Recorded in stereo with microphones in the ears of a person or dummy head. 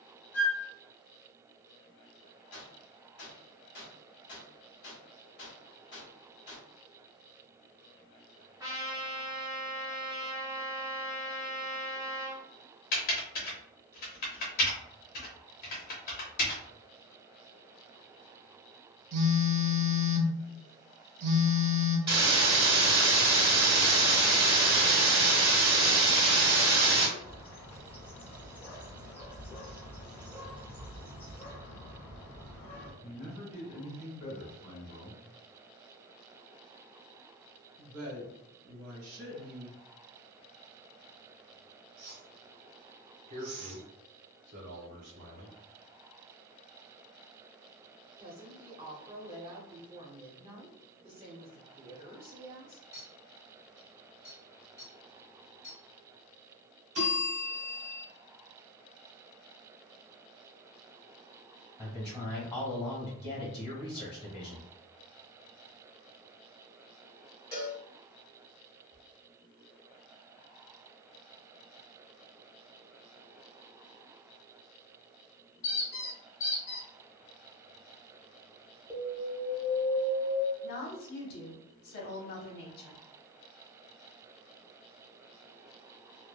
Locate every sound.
0.3 s a flute: 10° left (ahead or behind), 0.9 m
2.5 s a gunshot: 35° left (ahead or behind), 1.5 m
8.6 s a trumpet: 15° right (ahead or behind), 0.6 m
12.9 s typing on a keyboard: 45° left (ahead or behind), 0.9 m
19.1 s a phone buzzing: 40° right (ahead or behind), 0.7 m
22.1 s a hiss: 30° right (ahead or behind), 1.3 m
27.2 s a bird: 10° left (ahead or behind), 1.0 m
33.0 s a man speaking: 50° left (ahead or behind), 1.5 m
37.8 s a woman speaking: 85° right, 1.6 m
42.0 s a whoosh: 85° right, 1.6 m
43.3 s a man speaking: 45° right (ahead or behind), 1.0 m
48.2 s a woman speaking: 25° right (ahead or behind), 0.8 m
52.9 s a clink: 25° left (ahead or behind), 1.0 m
57.0 s a bell: 30° right (ahead or behind), 1.9 m
61.8 s a man speaking: 20° left (ahead or behind), 1.5 m
67.5 s a cowbell: 20° left (ahead or behind), 0.9 m
68.9 s whispering: 45° right (ahead or behind), 0.6 m
75.6 s a squeak: 30° left (ahead or behind), 1.4 m
78.9 s an alarm: 10° right (ahead or behind), 0.8 m
80.6 s a woman speaking: 60° left (ahead or behind), 0.9 m